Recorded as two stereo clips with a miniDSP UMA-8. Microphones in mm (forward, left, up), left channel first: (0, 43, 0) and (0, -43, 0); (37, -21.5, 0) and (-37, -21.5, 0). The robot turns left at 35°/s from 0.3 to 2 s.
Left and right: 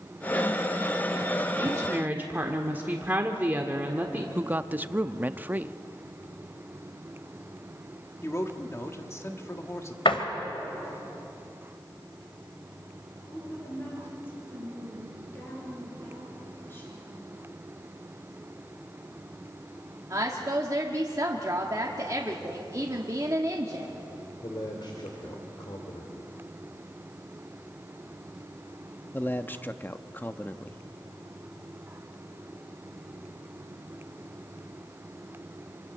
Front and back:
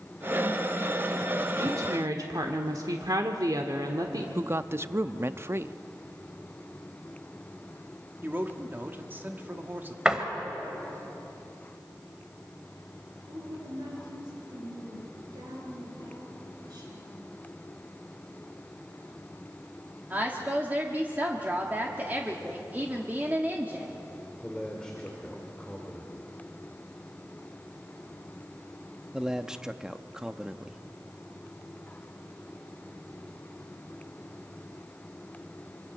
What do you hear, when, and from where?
1.6 s a woman speaking: 140° right, 1.5 m; by 4.2 s 155° right, 1.5 m
4.3 s a woman speaking: 150° right, 0.6 m
8.2 s a man speaking: 130° left, 1.6 m
10.1 s a door slam: 105° left, 1.8 m
13.3 s a woman speaking: 155° left, 9 m
20.1 s a woman speaking: 125° right, 1.6 m
24.4 s a man speaking: 80° left, 2.5 m
29.1 s a man speaking: 110° left, 0.8 m